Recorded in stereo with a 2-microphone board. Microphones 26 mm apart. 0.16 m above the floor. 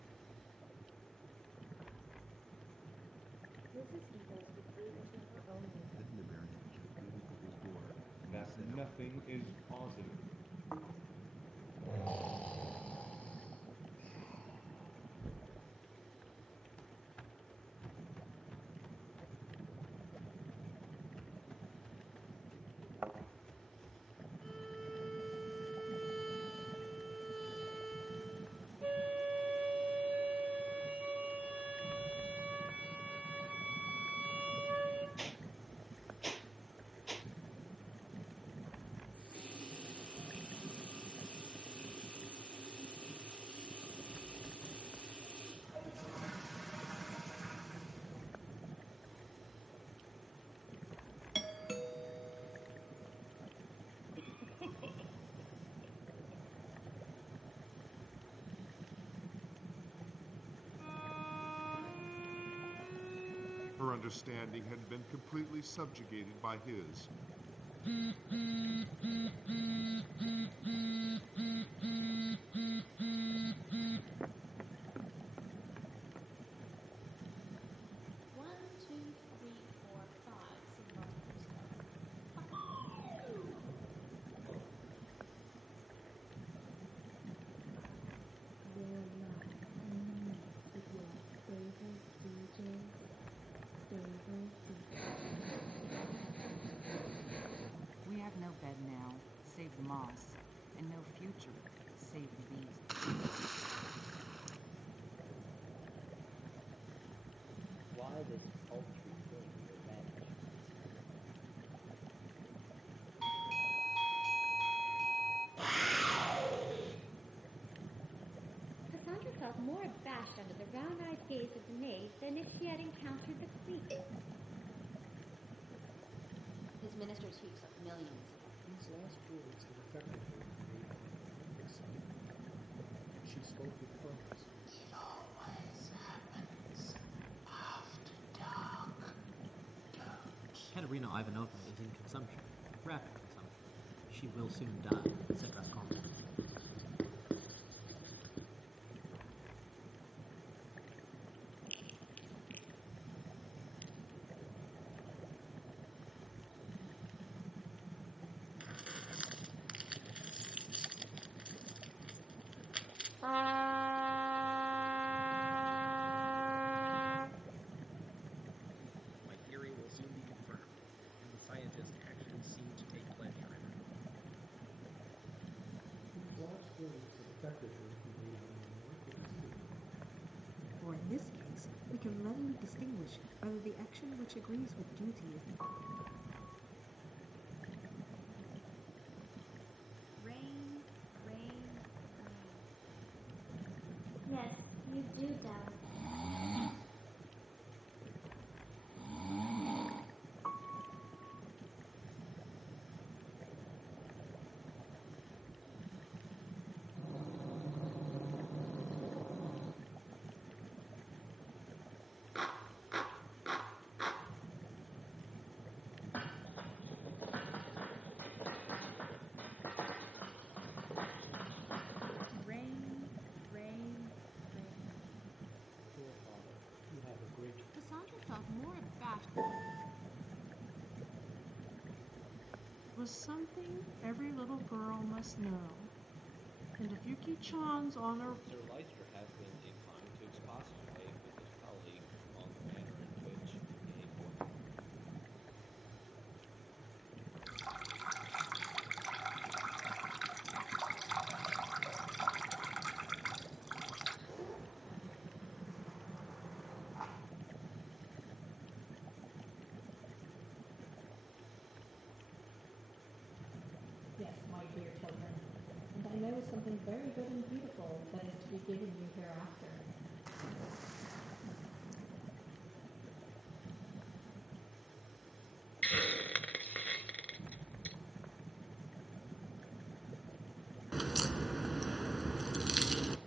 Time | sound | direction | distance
3.7 | a woman speaking | 55° right (ahead or behind) | 5.5 m
5.9 | a man speaking | 5° left (ahead or behind) | 2 m
8.3 | a man speaking | 70° left (ahead or behind) | 3.5 m
10.7 | snoring | 75° left (ahead or behind) | 4 m
16.8 | running footsteps | 50° left (ahead or behind) | 3 m
23.0 | a thud | 70° right (ahead or behind) | 4.5 m
24.4 | a violin | 10° left (ahead or behind) | 2.5 m
28.8 | a flute | 65° right (ahead or behind) | 3 m
35.2 | a whoosh | 5° left (ahead or behind) | 0.9 m
39.1 | a running tap | 80° left | 8.5 m
45.6 | a toilet flushing | 25° left (ahead or behind) | 6.5 m
51.4 | a doorbell | 15° right (ahead or behind) | 1.5 m
54.2 | a cough | 50° right (ahead or behind) | 3.5 m
60.8 | a violin | 45° left (ahead or behind) | 9 m
63.8 | a man speaking | 15° right (ahead or behind) | 1.0 m
67.6 | a phone buzzing | 60° left (ahead or behind) | 0.9 m
74.2 | footsteps | 40° right (ahead or behind) | 0.5 m
78.3 | a woman speaking | 20° left (ahead or behind) | 6.5 m
82.5 | crushing | 70° right (ahead or behind) | 6.5 m
88.6 | a woman speaking | 45° right (ahead or behind) | 3 m
94.9 | sawing | 50° left (ahead or behind) | 1.9 m
98.0 | a woman speaking | 15° right (ahead or behind) | 1.1 m
102.9 | a splash | 20° right (ahead or behind) | 0.5 m
107.9 | a man speaking | 55° right (ahead or behind) | 3 m
113.2 | a doorbell | 20° left (ahead or behind) | 1.7 m
115.6 | a scream | 20° left (ahead or behind) | 2.5 m
118.9 | a woman speaking | 60° left (ahead or behind) | 2.5 m
123.9 | a cowbell | 15° right (ahead or behind) | 1.2 m
126.8 | a woman speaking | 15° right (ahead or behind) | 5 m
128.7 | a man speaking | 40° left (ahead or behind) | 3.5 m
134.7 | whispering | 25° left (ahead or behind) | 4.5 m
140.7 | a man speaking | centre (ahead or behind) | 1.4 m
144.9 | writing | 55° left (ahead or behind) | 1.8 m
151.7 | a crack | 70° left (ahead or behind) | 3 m
158.6 | keys jangling | 40° right (ahead or behind) | 1.3 m
163.2 | a trumpet | 60° right (ahead or behind) | 1.3 m
169.3 | a man speaking | 40° right (ahead or behind) | 2 m
176.1 | a man speaking | 75° left (ahead or behind) | 6.5 m
180.8 | a woman speaking | 15° left (ahead or behind) | 1.5 m
185.6 | a piano | 65° left (ahead or behind) | 7.5 m
190.2 | a woman speaking | centre (ahead or behind) | 2.5 m
194.3 | a woman speaking | 75° left (ahead or behind) | 8 m
195.8 | snoring | 45° left (ahead or behind) | 3.5 m
200.4 | a piano | 30° left (ahead or behind) | 0.8 m
206.9 | breathing | 75° left (ahead or behind) | 4.5 m
212.3 | a clap | 10° right (ahead or behind) | 2.5 m
216.1 | dishes clattering | 80° left | 5 m
222.4 | a woman speaking | 50° right (ahead or behind) | 2 m
226.0 | a man speaking | 65° left (ahead or behind) | 4 m
227.7 | a woman speaking | 20° right (ahead or behind) | 1.2 m
229.4 | a piano | 5° right (ahead or behind) | 2 m
233.0 | a woman speaking | 10° left (ahead or behind) | 1.1 m
238.5 | a man speaking | 20° right (ahead or behind) | 3 m
244.4 | a thud | 45° right (ahead or behind) | 1.4 m
247.5 | a running tap | 20° right (ahead or behind) | 1.1 m
254.3 | a zipper | 5° right (ahead or behind) | 8.5 m
264.2 | a woman speaking | 20° left (ahead or behind) | 6.5 m
270.2 | a splash | 25° right (ahead or behind) | 3 m
275.8 | a hiss | 70° left (ahead or behind) | 0.5 m
280.9 | a crack | 30° right (ahead or behind) | 1.7 m